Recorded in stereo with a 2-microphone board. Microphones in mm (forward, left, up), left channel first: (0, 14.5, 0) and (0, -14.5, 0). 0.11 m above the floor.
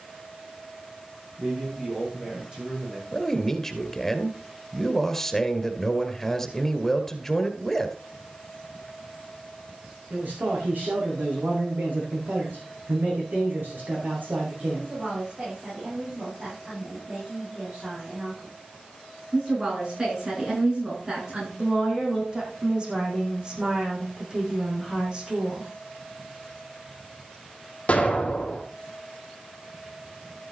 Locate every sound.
1.4 s a man speaking: 35° right (ahead or behind), 7.5 m
3.1 s a man speaking: 10° left (ahead or behind), 1.6 m
10.1 s a man speaking: 75° right (ahead or behind), 6.5 m
14.7 s a woman speaking: 35° right (ahead or behind), 7.5 m
19.3 s a woman speaking: 25° right (ahead or behind), 10 m
21.6 s a woman speaking: 30° right (ahead or behind), 6.5 m
27.9 s an explosion: 40° left (ahead or behind), 3 m